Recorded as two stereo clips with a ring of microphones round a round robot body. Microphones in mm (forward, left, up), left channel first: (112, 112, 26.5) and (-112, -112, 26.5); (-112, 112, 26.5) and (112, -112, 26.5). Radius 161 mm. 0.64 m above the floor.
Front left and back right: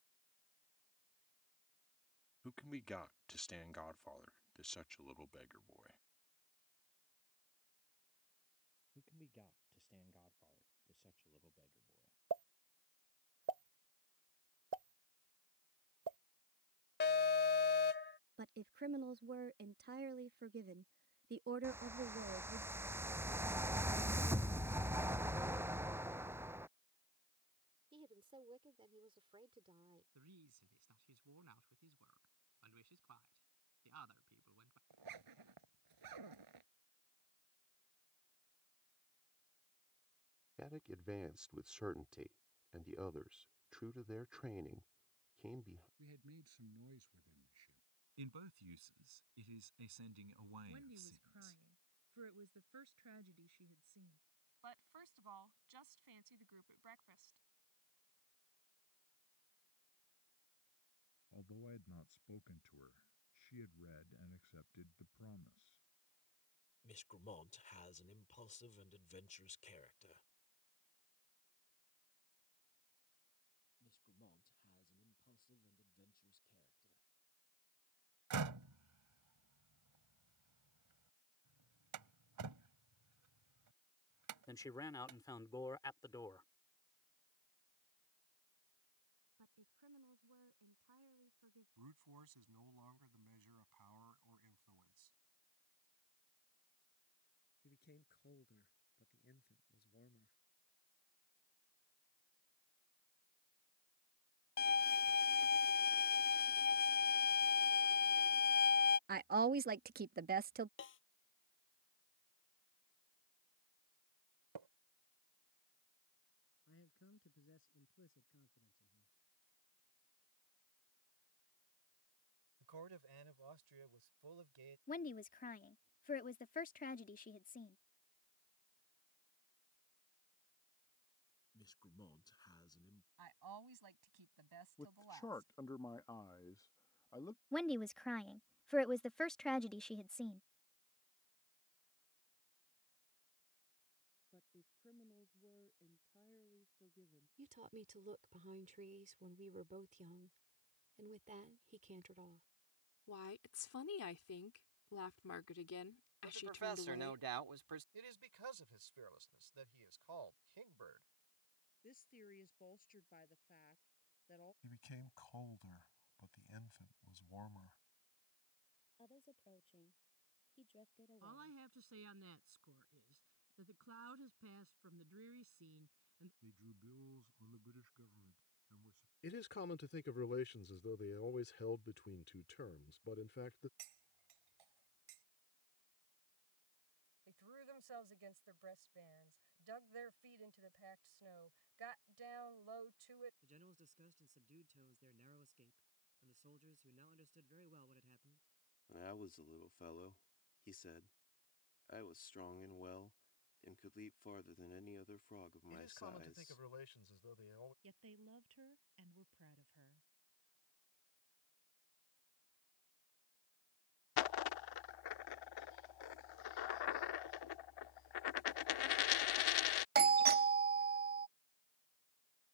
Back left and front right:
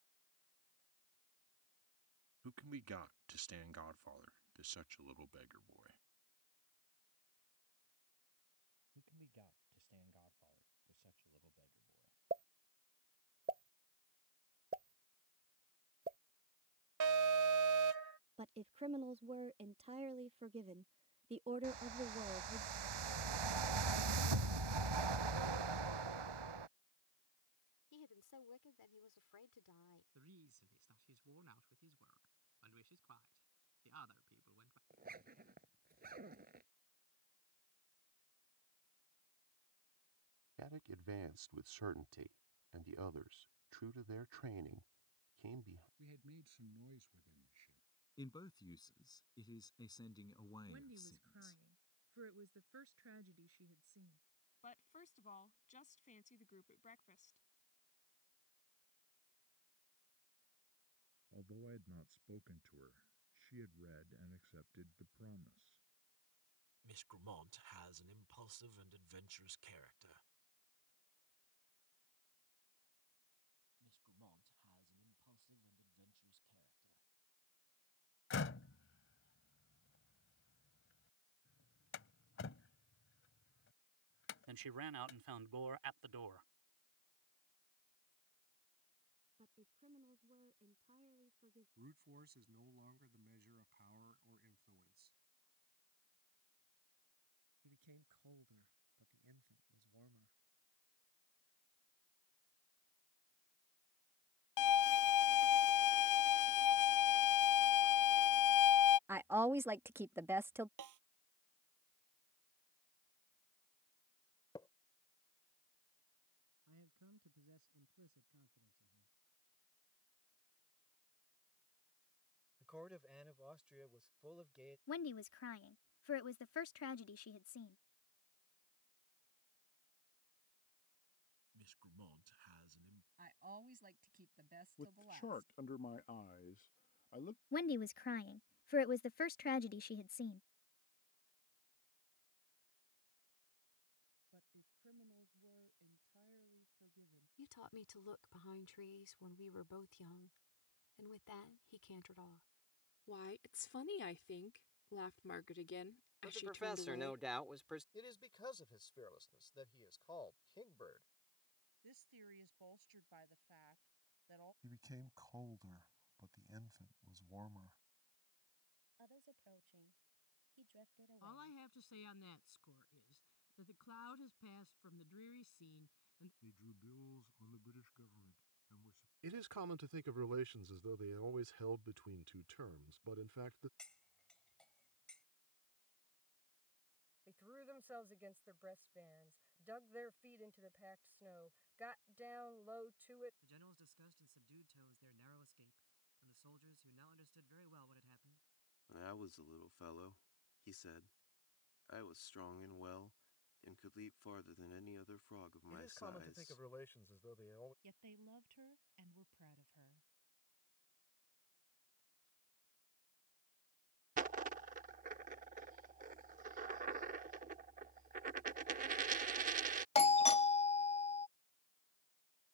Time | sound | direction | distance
2.4 | a man speaking | 45° right | ?
8.9 | a man speaking | 45° right | ?
12.3 | a pop | 110° right | ?
17.0 | an alarm | 15° right | ?
18.4 | a woman speaking | 105° right | ?
21.6 | a whoosh | 50° right | ?
27.9 | a woman speaking | 150° left | ?
30.1 | a man speaking | 90° right | ?
34.9 | a zipper | 110° right | ?
40.6 | a man speaking | 50° right | ?
46.0 | a man speaking | 90° right | ?
48.2 | a man speaking | 145° right | ?
50.7 | a woman speaking | 95° right | ?
54.6 | a woman speaking | 155° right | ?
61.3 | a man speaking | 10° left | ?
66.8 | a man speaking | 20° right | ?
73.8 | a man speaking | 20° right | ?
78.3 | a door slam | 170° right | ?
84.5 | a man speaking | 35° right | ?
89.4 | a woman speaking | 115° right | ?
91.8 | a man speaking | 105° right | ?
97.6 | a man speaking | 15° right | ?
104.6 | a violin | 105° left | ?
109.1 | a woman speaking | 120° right | ?
110.8 | a snare drum | 10° right | ?
114.5 | tapping | 145° right | ?
116.7 | a man speaking | 10° right | ?
122.6 | a man speaking | 130° right | ?
124.9 | a woman speaking | 105° left | ?
131.5 | a man speaking | 35° right | ?
133.2 | a woman speaking | 110° right | ?
134.8 | a man speaking | 110° left | ?
137.5 | a woman speaking | 130° left | ?
144.3 | a woman speaking | 35° right | ?
147.4 | a woman speaking | 160° left | ?
153.1 | a woman speaking | 85° left | ?
156.2 | a man speaking | 135° right | ?
157.9 | a man speaking | 150° right | ?
161.8 | a woman speaking | 20° right | ?
164.6 | a man speaking | 35° left | ?
169.0 | a woman speaking | 30° right | ?
171.2 | a woman speaking | 175° left | ?
176.4 | a man speaking | 175° left | ?
179.2 | a man speaking | 15° right | ?
183.8 | cutlery clinking | 135° right | ?
187.3 | a woman speaking | 130° right | ?
193.4 | a man speaking | 65° right | ?
198.9 | a man speaking | 105° left | ?
205.7 | a man speaking | 50° left | ?
207.8 | a woman speaking | 85° right | ?
214.2 | a dropped coin | 20° left | ?
219.9 | a doorbell | 170° right | ?